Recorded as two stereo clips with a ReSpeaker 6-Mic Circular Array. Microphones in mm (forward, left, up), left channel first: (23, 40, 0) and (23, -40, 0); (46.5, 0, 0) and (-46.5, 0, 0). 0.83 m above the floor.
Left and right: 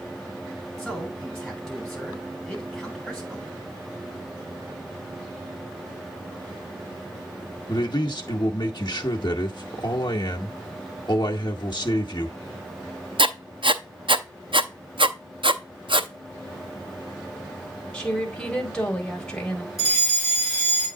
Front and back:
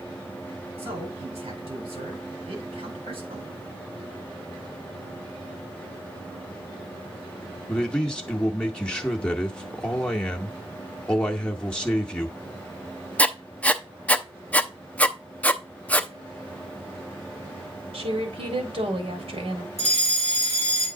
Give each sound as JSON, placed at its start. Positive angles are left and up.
{"t": 0.8, "sound": "a man speaking", "azimuth_deg": 180, "distance_m": 3.5}
{"t": 7.7, "sound": "a man speaking", "azimuth_deg": 80, "distance_m": 0.8}
{"t": 13.2, "sound": "writing", "azimuth_deg": -75, "distance_m": 0.6}
{"t": 17.9, "sound": "a woman speaking", "azimuth_deg": 170, "distance_m": 1.9}
{"t": 19.8, "sound": "a fire alarm", "azimuth_deg": -175, "distance_m": 4.0}